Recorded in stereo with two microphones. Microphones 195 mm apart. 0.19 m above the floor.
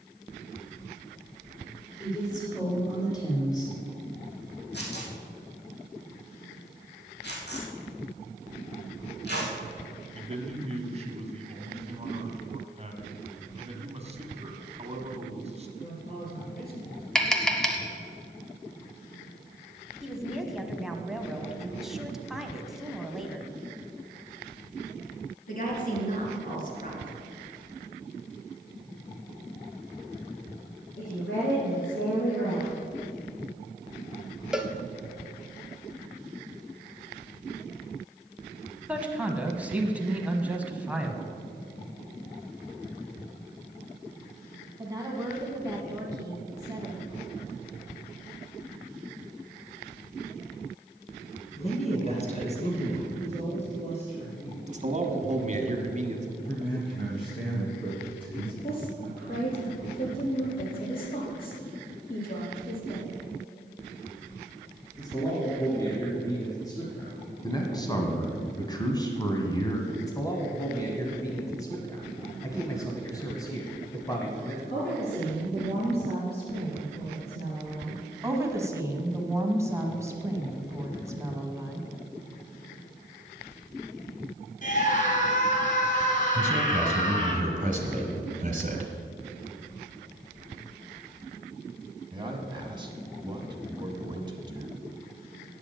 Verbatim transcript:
It's Cove on the Thames. They knew she was the only one on the board had that he must save her. However, the rules of He was near the Underground Railroad and was sure to find it sooner or later. The guide seemed not at all surprised. If you read it and it's nearly read. Such conduct seemed to me unjustifiable. But not a word of the back door key said it. Lady Augusta is looking It's the local home yet, you're convenience. Every man can understand it, but is this a crazy fifteen movements of his thoughts? He dropped his head. It's the local home yet, you're convenience. The next summer, the truce for a year. It's the local home yet, you're convenience. I keep myself at your service here. You'll probably Over the scene, the warm sun of spring poured its mellow light. Over the scene, the warm sun of spring poured its mellow light. Michelle Castle will be here presently, I said. May I ask what you are going to do?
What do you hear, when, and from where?
2.0 s a woman speaking: 20° left (ahead or behind), 5 m
4.7 s tearing paper: 60° left (ahead or behind), 2.5 m
10.1 s a man speaking: 35° right (ahead or behind), 1.5 m
15.8 s a man speaking: 55° left (ahead or behind), 4 m
17.1 s tapping: 5° left (ahead or behind), 1.2 m
20.0 s a woman speaking: centre (ahead or behind), 1.1 m
25.5 s a woman speaking: 45° left (ahead or behind), 3 m
31.0 s a woman speaking: 70° left (ahead or behind), 4.5 m
34.5 s a cowbell: 5° right (ahead or behind), 0.8 m
38.9 s a man speaking: 5° right (ahead or behind), 1.1 m
44.8 s a woman speaking: 15° right (ahead or behind), 1.2 m
51.6 s a woman speaking: 35° left (ahead or behind), 2.5 m
53.1 s a woman speaking: 35° left (ahead or behind), 3.5 m
54.7 s a man speaking: 40° right (ahead or behind), 1.3 m
56.4 s a man speaking: 25° left (ahead or behind), 2.5 m
58.6 s a woman speaking: 50° left (ahead or behind), 5 m
65.0 s a man speaking: 15° left (ahead or behind), 2.5 m
67.4 s a man speaking: 20° left (ahead or behind), 1.4 m
70.0 s a man speaking: 15° left (ahead or behind), 1.2 m
74.7 s a woman speaking: 55° left (ahead or behind), 3 m
78.2 s a woman speaking: 15° right (ahead or behind), 1.6 m
84.6 s a scream: 40° left (ahead or behind), 3.5 m
86.3 s a man speaking: 40° right (ahead or behind), 1.7 m
92.1 s a man speaking: 25° right (ahead or behind), 1.2 m